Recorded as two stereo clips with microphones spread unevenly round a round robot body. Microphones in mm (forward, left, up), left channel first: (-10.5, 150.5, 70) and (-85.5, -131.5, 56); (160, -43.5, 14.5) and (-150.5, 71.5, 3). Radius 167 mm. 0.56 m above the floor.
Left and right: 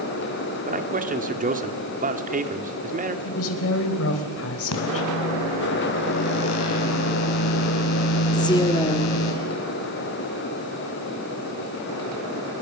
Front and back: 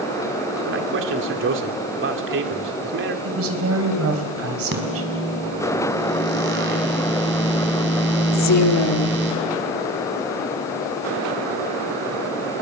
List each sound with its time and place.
0.7 s a man speaking: 155° right, 1.9 m
3.2 s a woman speaking: 115° left, 3.5 m
4.7 s a microwave: 105° left, 4 m
8.3 s a woman speaking: straight ahead, 1.7 m